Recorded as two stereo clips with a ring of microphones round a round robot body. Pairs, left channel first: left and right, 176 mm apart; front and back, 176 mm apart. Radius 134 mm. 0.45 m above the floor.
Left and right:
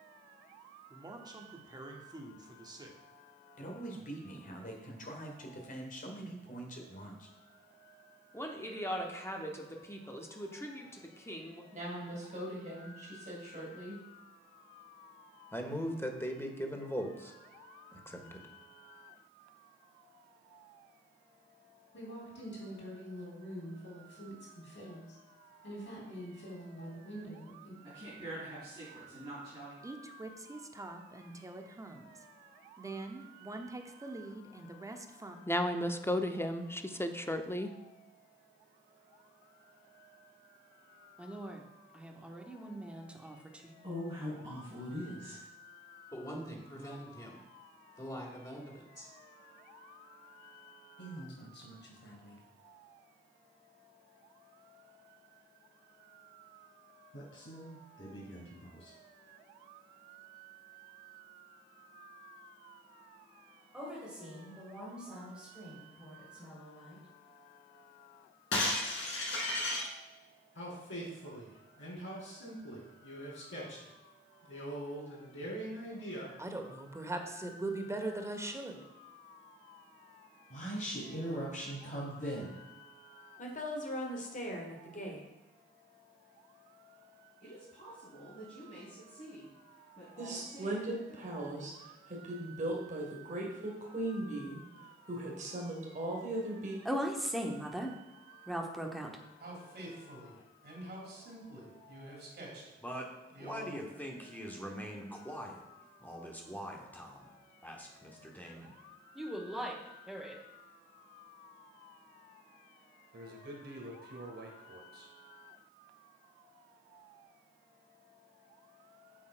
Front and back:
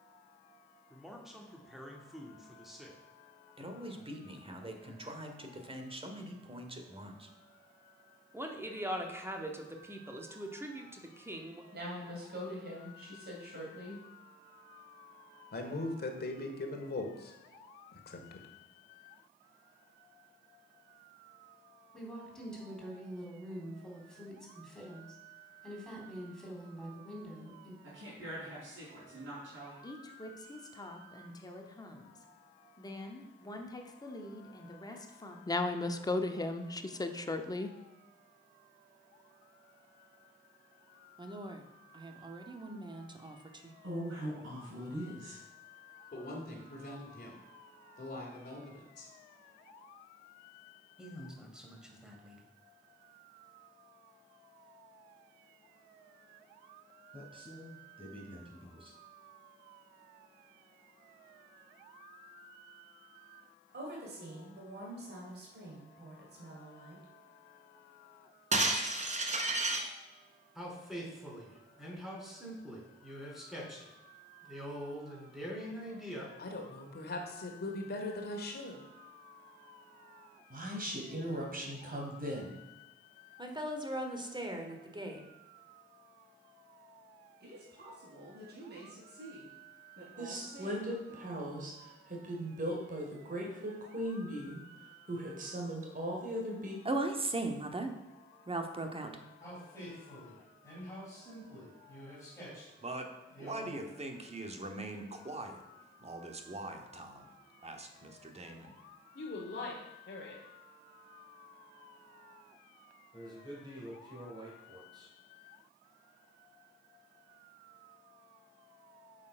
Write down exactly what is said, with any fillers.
Remarks on preparing food for the sick. It always beat me how they contrive to defend so many points at once. One idiotic habit of the people is to attribute to the king... Now I must go to him, she said shortly. I move that they be given votes. Accepted. We walked into a dirty little room full of flutes and fiddles, and a fat man fiddling by the window. I can't bear to have secrets and not tell you. Each whips his top until it hums. Then one takes the lead and the rest follow. Now I must go to him, she said shortly. My lord, I have already one man to offer to you. Oh, how awful it is. But one thing prevented him, the lack of evidence. He knows not so much as that, lady. That soon they began to pose. Over the scene, the warm sound of spring poured its mellow light. How faithfully and how simply you have sketched it. The old and daring idea. I don't know, perhaps it will be better that I should. Why should interruption come then? My fellows are on the stair and at the gate. It is possible that you may succeed. But this splendid palace had been built by the grateful queen bee who had summoned all the other bees. Oh, I say, Mother, Ralph broke out. How faithfully and how simply you have sketched. But why do you think he has remained quiet all this while, Tom? Asked Mister Damon. You will like Harriet. There is a good deal of pure white quartz.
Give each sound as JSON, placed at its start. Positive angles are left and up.
{"t": 0.9, "sound": "a man speaking", "azimuth_deg": -95, "distance_m": 1.3}
{"t": 3.6, "sound": "a man speaking", "azimuth_deg": 125, "distance_m": 1.6}
{"t": 8.3, "sound": "a woman speaking", "azimuth_deg": 135, "distance_m": 1.0}
{"t": 11.7, "sound": "a woman speaking", "azimuth_deg": -145, "distance_m": 2.5}
{"t": 15.5, "sound": "a man speaking", "azimuth_deg": 15, "distance_m": 1.4}
{"t": 21.9, "sound": "a woman speaking", "azimuth_deg": 85, "distance_m": 4.0}
{"t": 27.8, "sound": "a woman speaking", "azimuth_deg": -155, "distance_m": 4.5}
{"t": 29.8, "sound": "a woman speaking", "azimuth_deg": -40, "distance_m": 1.0}
{"t": 35.5, "sound": "a woman speaking", "azimuth_deg": 35, "distance_m": 0.7}
{"t": 41.2, "sound": "a woman speaking", "azimuth_deg": -165, "distance_m": 0.8}
{"t": 43.8, "sound": "a woman speaking", "azimuth_deg": -160, "distance_m": 5.0}
{"t": 46.1, "sound": "a woman speaking", "azimuth_deg": 30, "distance_m": 2.0}
{"t": 51.0, "sound": "a man speaking", "azimuth_deg": 95, "distance_m": 2.5}
{"t": 57.1, "sound": "a man speaking", "azimuth_deg": 120, "distance_m": 5.0}
{"t": 63.7, "sound": "a woman speaking", "azimuth_deg": -175, "distance_m": 2.5}
{"t": 68.5, "sound": "breaking glass", "azimuth_deg": 130, "distance_m": 1.5}
{"t": 70.5, "sound": "a man speaking", "azimuth_deg": 95, "distance_m": 4.0}
{"t": 76.4, "sound": "a woman speaking", "azimuth_deg": -15, "distance_m": 1.5}
{"t": 80.5, "sound": "a woman speaking", "azimuth_deg": 145, "distance_m": 2.5}
{"t": 83.4, "sound": "a woman speaking", "azimuth_deg": 120, "distance_m": 1.7}
{"t": 87.4, "sound": "a woman speaking", "azimuth_deg": 155, "distance_m": 4.5}
{"t": 90.2, "sound": "a woman speaking", "azimuth_deg": -140, "distance_m": 1.8}
{"t": 96.8, "sound": "a woman speaking", "azimuth_deg": 180, "distance_m": 1.0}
{"t": 99.4, "sound": "a man speaking", "azimuth_deg": -75, "distance_m": 3.5}
{"t": 102.8, "sound": "a man speaking", "azimuth_deg": 165, "distance_m": 1.2}
{"t": 109.2, "sound": "a woman speaking", "azimuth_deg": 0, "distance_m": 1.3}
{"t": 113.1, "sound": "a man speaking", "azimuth_deg": -110, "distance_m": 2.0}